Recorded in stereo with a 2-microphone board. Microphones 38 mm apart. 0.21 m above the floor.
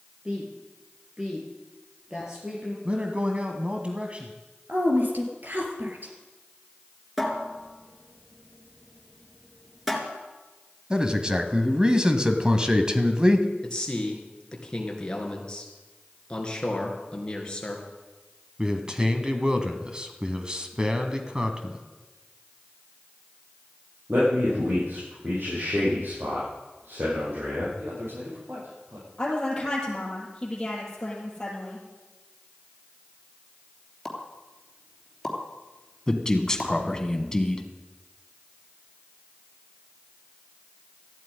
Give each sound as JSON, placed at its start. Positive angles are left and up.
{"t": 0.2, "sound": "a woman speaking", "side_deg": -20, "distance_m": 4.5}
{"t": 2.9, "sound": "a man speaking", "side_deg": -35, "distance_m": 1.4}
{"t": 4.7, "sound": "a woman speaking", "side_deg": -55, "distance_m": 4.0}
{"t": 7.2, "sound": "a cupboard door", "side_deg": -5, "distance_m": 3.0}
{"t": 10.9, "sound": "a man speaking", "side_deg": -25, "distance_m": 1.4}
{"t": 13.6, "sound": "a man speaking", "side_deg": 20, "distance_m": 3.5}
{"t": 18.6, "sound": "a man speaking", "side_deg": -25, "distance_m": 1.5}
{"t": 24.1, "sound": "a man speaking", "side_deg": -65, "distance_m": 7.5}
{"t": 27.8, "sound": "a man speaking", "side_deg": -80, "distance_m": 9.0}
{"t": 29.2, "sound": "a woman speaking", "side_deg": 20, "distance_m": 7.0}
{"t": 34.0, "sound": "a pop", "side_deg": 5, "distance_m": 3.0}
{"t": 36.1, "sound": "a man speaking", "side_deg": 15, "distance_m": 1.8}